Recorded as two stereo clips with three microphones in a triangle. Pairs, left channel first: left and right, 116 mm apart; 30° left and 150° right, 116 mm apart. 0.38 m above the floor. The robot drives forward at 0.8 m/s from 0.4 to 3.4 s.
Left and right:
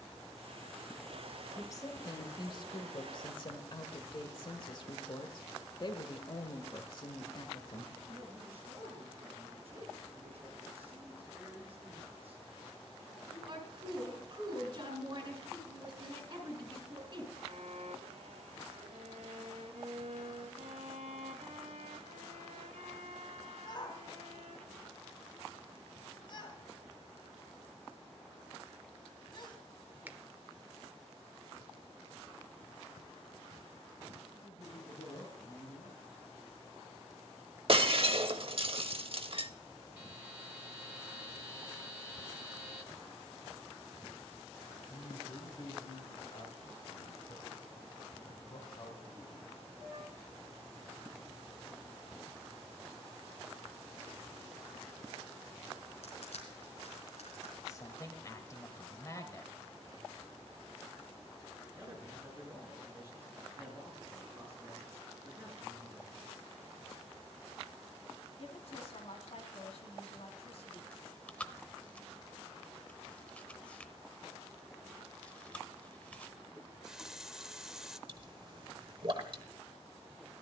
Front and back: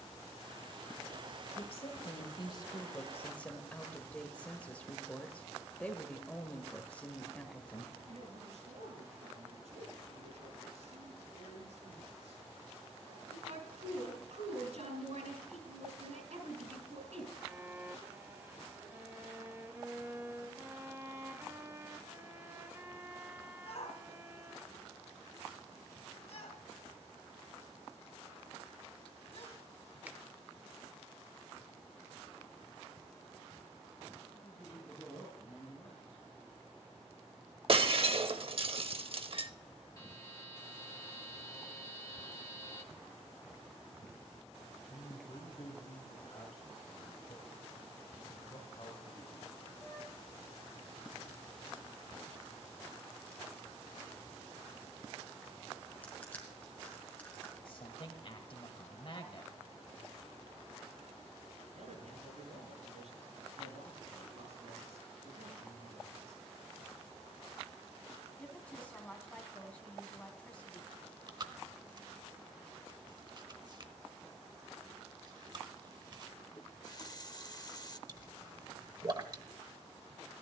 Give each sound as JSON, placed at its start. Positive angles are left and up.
{"t": 1.6, "sound": "a woman speaking", "azimuth_deg": 35, "distance_m": 1.8}
{"t": 8.0, "sound": "a man speaking", "azimuth_deg": -165, "distance_m": 6.5}
{"t": 13.3, "sound": "a woman speaking", "azimuth_deg": -140, "distance_m": 5.0}
{"t": 17.4, "sound": "a violin", "azimuth_deg": -80, "distance_m": 0.7}
{"t": 23.6, "sound": "a shout", "azimuth_deg": 45, "distance_m": 3.0}
{"t": 30.1, "sound": "a finger snap", "azimuth_deg": -115, "distance_m": 0.9}
{"t": 34.3, "sound": "a man speaking", "azimuth_deg": 110, "distance_m": 6.0}
{"t": 37.7, "sound": "breaking glass", "azimuth_deg": -120, "distance_m": 0.6}
{"t": 40.0, "sound": "a buzzer", "azimuth_deg": -20, "distance_m": 2.0}
{"t": 44.7, "sound": "a man speaking", "azimuth_deg": 70, "distance_m": 2.5}
{"t": 49.8, "sound": "a flute", "azimuth_deg": 100, "distance_m": 5.0}
{"t": 56.0, "sound": "crushing", "azimuth_deg": 105, "distance_m": 4.5}
{"t": 57.6, "sound": "a man speaking", "azimuth_deg": 40, "distance_m": 2.0}
{"t": 61.7, "sound": "a man speaking", "azimuth_deg": -160, "distance_m": 6.5}
{"t": 68.4, "sound": "a woman speaking", "azimuth_deg": 105, "distance_m": 2.5}
{"t": 70.9, "sound": "chewing", "azimuth_deg": 165, "distance_m": 0.7}
{"t": 76.6, "sound": "a running tap", "azimuth_deg": -10, "distance_m": 0.6}
{"t": 78.1, "sound": "a pop", "azimuth_deg": -110, "distance_m": 1.3}